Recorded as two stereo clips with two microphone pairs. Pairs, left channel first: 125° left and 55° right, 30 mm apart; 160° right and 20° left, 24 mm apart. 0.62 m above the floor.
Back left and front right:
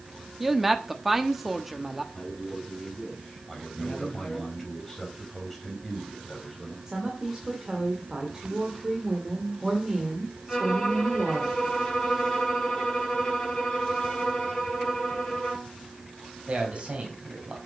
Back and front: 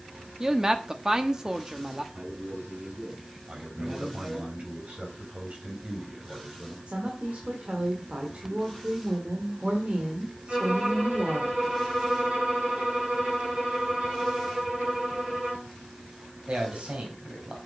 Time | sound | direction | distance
0.4 | a woman speaking | 15° left | 1.0 m
2.1 | a man speaking | 60° left | 5 m
3.5 | a man speaking | 40° left | 4 m
6.9 | a woman speaking | 5° left | 2.0 m
10.5 | a violin | 45° left | 5.5 m
16.5 | a man speaking | 10° right | 3 m